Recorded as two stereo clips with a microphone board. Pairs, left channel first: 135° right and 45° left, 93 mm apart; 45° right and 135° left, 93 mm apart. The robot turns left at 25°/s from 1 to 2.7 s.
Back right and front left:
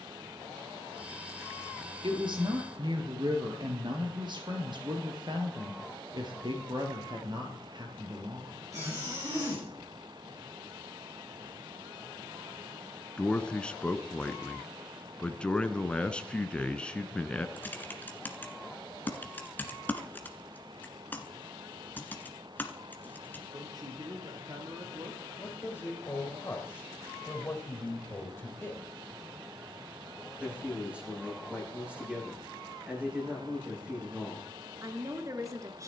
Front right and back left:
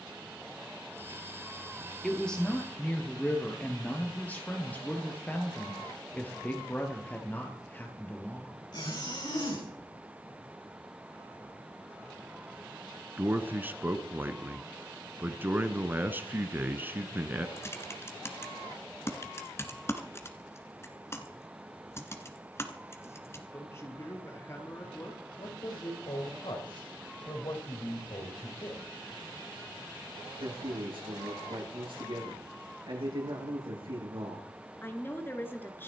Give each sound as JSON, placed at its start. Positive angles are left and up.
{"t": 2.0, "sound": "a woman speaking", "azimuth_deg": 40, "distance_m": 2.5}
{"t": 8.7, "sound": "a zipper", "azimuth_deg": -5, "distance_m": 5.5}
{"t": 13.2, "sound": "a man speaking", "azimuth_deg": 165, "distance_m": 1.1}
{"t": 17.6, "sound": "typing on a keyboard", "azimuth_deg": -80, "distance_m": 1.5}
{"t": 23.5, "sound": "a man speaking", "azimuth_deg": 10, "distance_m": 3.5}
{"t": 25.4, "sound": "a man speaking", "azimuth_deg": -70, "distance_m": 4.5}
{"t": 30.4, "sound": "a man speaking", "azimuth_deg": 120, "distance_m": 8.0}
{"t": 34.8, "sound": "a woman speaking", "azimuth_deg": 10, "distance_m": 1.7}